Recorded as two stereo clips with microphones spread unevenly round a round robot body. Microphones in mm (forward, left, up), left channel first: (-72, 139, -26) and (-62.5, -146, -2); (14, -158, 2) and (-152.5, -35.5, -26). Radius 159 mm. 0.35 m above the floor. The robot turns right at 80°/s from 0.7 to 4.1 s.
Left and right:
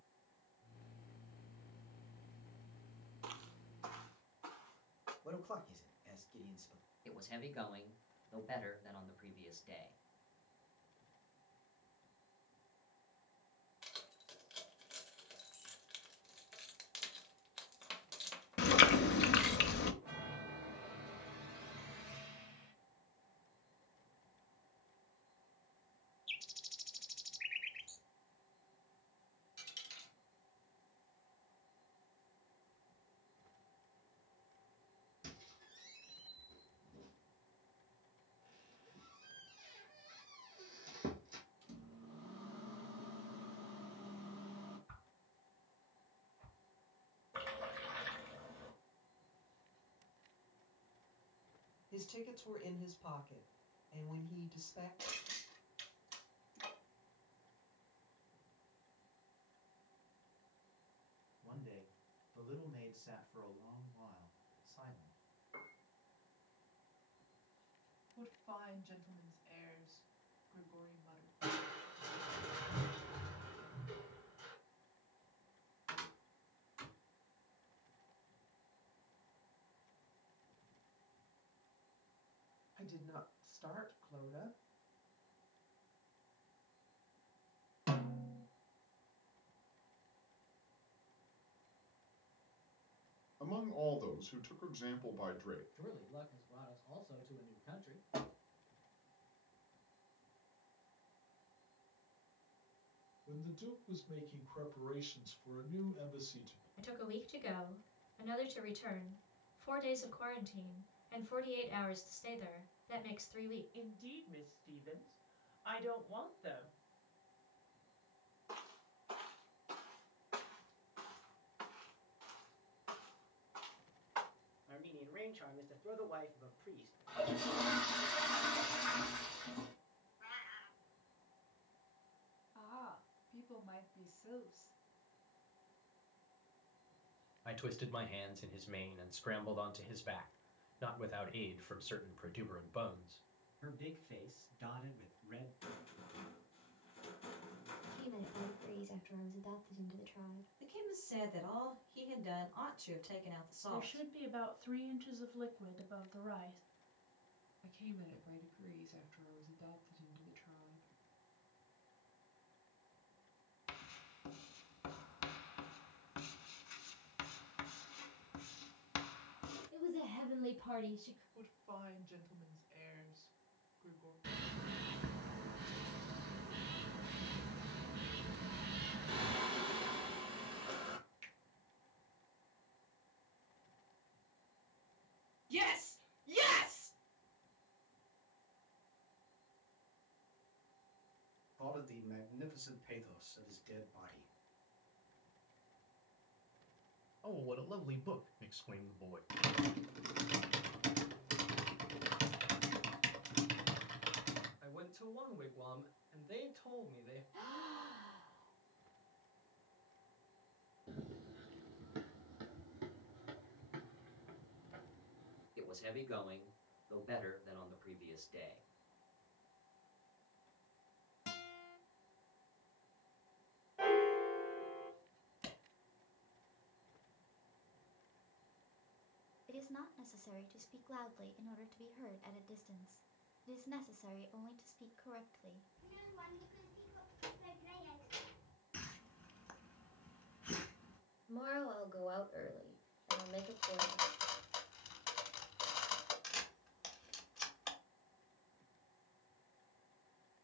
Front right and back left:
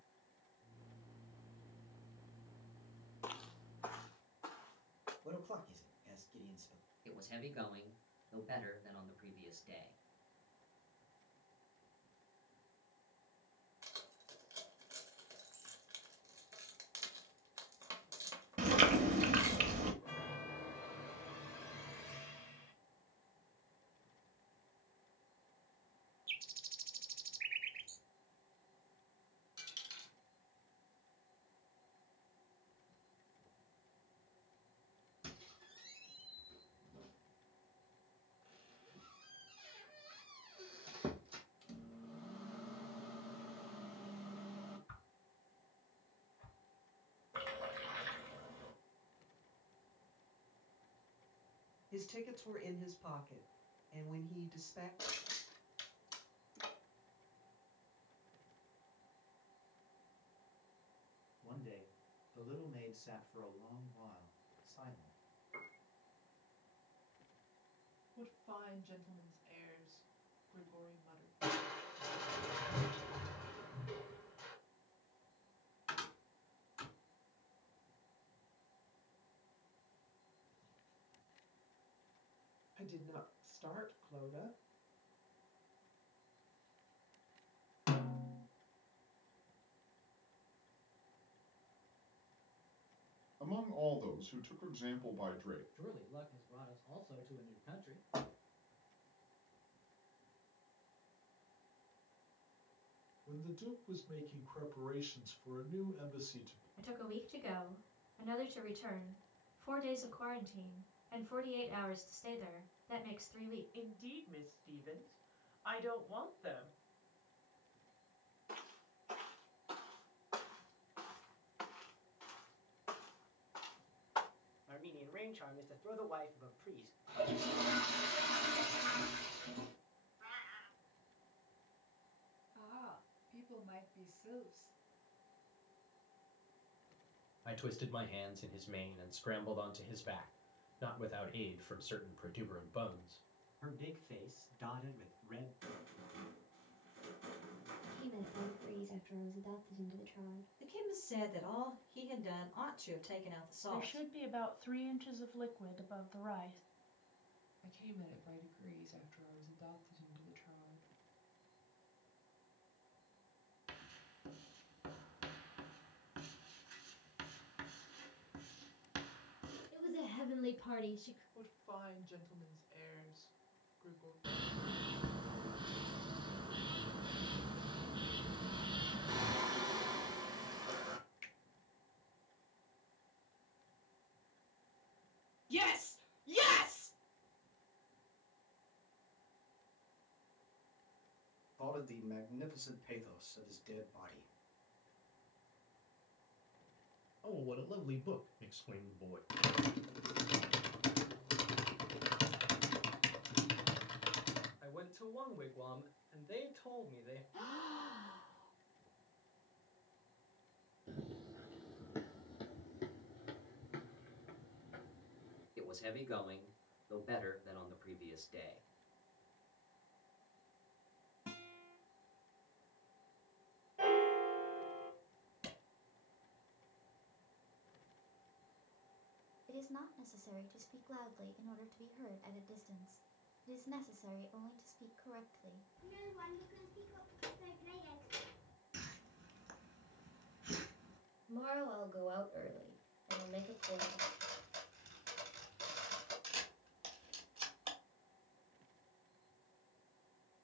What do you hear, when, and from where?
3.2 s footsteps: 110° right, 0.6 m; by 5.1 s 120° right, 2.5 m
5.2 s a man speaking: 175° left, 1.5 m
7.0 s a man speaking: 175° left, 1.7 m
13.8 s keys jangling: 175° left, 0.5 m
18.6 s chewing: 120° left, 0.6 m
20.0 s a chime: 120° right, 1.5 m
26.3 s a bird: straight behind, 0.5 m
29.6 s a dropped coin: 145° right, 2 m
35.2 s a squeak: 150° right, 1.7 m
41.6 s a microwave: 135° right, 1.7 m
44.9 s a whoosh: 60° right, 1.8 m
47.3 s a splash: 170° right, 1.5 m
51.9 s a woman speaking: 75° left, 1.2 m
55.0 s crushing: 110° right, 3 m
61.4 s a man speaking: 75° right, 2.5 m
65.5 s a piano: 160° right, 1.2 m
68.2 s a woman speaking: 170° right, 1.8 m
71.4 s crushing: 125° right, 3.5 m
75.9 s a cupboard door: 100° right, 3.5 m
82.8 s a woman speaking: 165° right, 1.9 m
87.9 s a snare drum: 15° right, 0.6 m
93.4 s a man speaking: 145° left, 1.2 m
95.8 s a man speaking: 45° left, 1.3 m
98.1 s a door slam: 145° right, 1.9 m
103.3 s a man speaking: 140° right, 3 m
106.8 s a woman speaking: 75° left, 1.3 m
113.7 s a woman speaking: 140° right, 3 m
118.5 s footsteps: 170° right, 2.5 m; by 124.3 s 105° right, 3.5 m
124.7 s a man speaking: 130° right, 3 m
127.1 s a toilet flushing: straight behind, 2.5 m
130.2 s a cat meowing: 150° left, 1.3 m
132.6 s a woman speaking: 170° left, 2.5 m
137.4 s a man speaking: 20° left, 0.8 m
143.6 s a man speaking: 125° right, 3.5 m
145.6 s a rattle: 160° left, 1.2 m
147.8 s a woman speaking: 125° left, 1.2 m
150.6 s a woman speaking: 85° right, 2.5 m
153.7 s a woman speaking: 125° right, 1.6 m
157.6 s a woman speaking: 65° right, 1.9 m
163.7 s writing: 120° left, 0.6 m
169.7 s a woman speaking: 60° right, 2.5 m
171.3 s a woman speaking: 95° right, 1.2 m
174.2 s a bird: 145° right, 0.7 m
179.1 s singing: 160° right, 0.9 m
181.2 s a finger snap: 70° right, 1.6 m
185.5 s a shout: 100° right, 3 m
191.6 s a man speaking: 90° right, 2.5 m
197.2 s a man speaking: 15° right, 0.8 m
199.3 s typing on a keyboard: 75° right, 0.6 m
204.6 s a man speaking: 120° right, 1.3 m
207.3 s a gasp: 95° right, 2.5 m
210.9 s running footsteps: 160° right, 0.9 m; by 215.5 s 65° right, 2.5 m
215.6 s a man speaking: 115° right, 3.5 m
221.3 s a guitar: 65° left, 0.7 m
223.8 s a piano: straight behind, 1.9 m
225.4 s a clap: straight behind, 2.5 m
229.5 s a woman speaking: 160° left, 0.9 m
235.8 s a child speaking: 115° right, 3.5 m
238.7 s a whoosh: 175° left, 1.1 m
241.3 s a woman speaking: 150° left, 1.4 m
243.1 s a dropped coin: 85° left, 1.0 m
246.2 s a camera shutter: 175° left, 1.6 m